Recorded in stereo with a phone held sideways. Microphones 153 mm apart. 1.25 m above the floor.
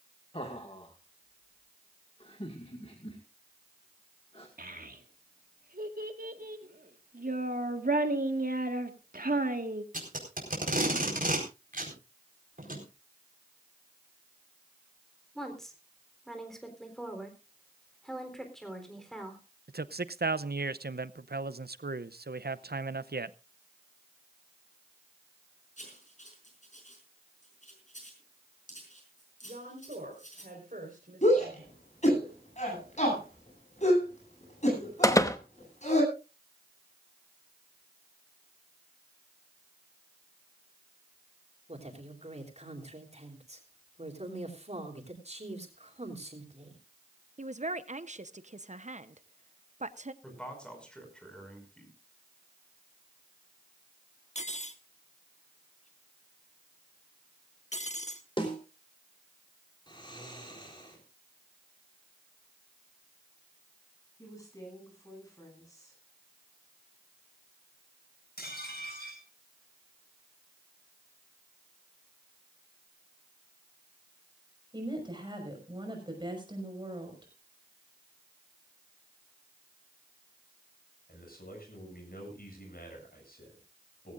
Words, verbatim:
Oh. You're running out of time. Once, running swiftly forward, Helen tripped George and he fell. It took six thousand years to invent propellers and screws, so we have time enough yet. John Thorpe had first mistaken. Whatever your great country attempts, were it only a fog it achieves consummately. He was very anxious to kiss her hand, but her thoughts outstripped her erring feet. He was standing before the furnace. He meant to have it one of the best in the world. And the selection will be no easy matter, I said. Boy,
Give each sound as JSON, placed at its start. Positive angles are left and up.
{"t": 0.3, "sound": "laughter", "side_deg": 40, "distance_m": 1.9}
{"t": 4.6, "sound": "a child speaking", "side_deg": -65, "distance_m": 1.8}
{"t": 9.9, "sound": "tape being pulled", "side_deg": -55, "distance_m": 4.5}
{"t": 15.3, "sound": "a woman speaking", "side_deg": 5, "distance_m": 4.0}
{"t": 19.7, "sound": "a man speaking", "side_deg": -80, "distance_m": 0.7}
{"t": 25.8, "sound": "writing", "side_deg": 50, "distance_m": 5.0}
{"t": 29.4, "sound": "a woman speaking", "side_deg": -55, "distance_m": 4.5}
{"t": 31.2, "sound": "a shout", "side_deg": 45, "distance_m": 9.5}
{"t": 35.0, "sound": "a door slam", "side_deg": 20, "distance_m": 0.9}
{"t": 41.7, "sound": "a woman speaking", "side_deg": -45, "distance_m": 3.5}
{"t": 47.4, "sound": "a man speaking", "side_deg": -50, "distance_m": 0.8}
{"t": 50.2, "sound": "a man speaking", "side_deg": 5, "distance_m": 5.5}
{"t": 54.4, "sound": "cutlery clinking", "side_deg": 45, "distance_m": 1.3}
{"t": 58.4, "sound": "a snare drum", "side_deg": 30, "distance_m": 4.0}
{"t": 59.9, "sound": "snoring", "side_deg": 30, "distance_m": 4.0}
{"t": 64.2, "sound": "a woman speaking", "side_deg": 20, "distance_m": 10.0}
{"t": 68.4, "sound": "dishes clattering", "side_deg": 80, "distance_m": 8.5}
{"t": 74.7, "sound": "a woman speaking", "side_deg": -30, "distance_m": 5.5}
{"t": 81.1, "sound": "a man speaking", "side_deg": 70, "distance_m": 7.0}